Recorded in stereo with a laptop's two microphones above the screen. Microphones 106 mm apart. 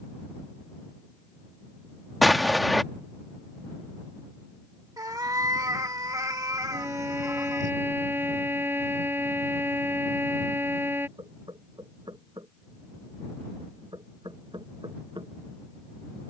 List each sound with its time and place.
2.2 s an explosion: centre (ahead or behind)
5.0 s a cat meowing: 35° right (ahead or behind)
6.7 s a violin: 20° right (ahead or behind)
11.2 s knocking: 45° right (ahead or behind)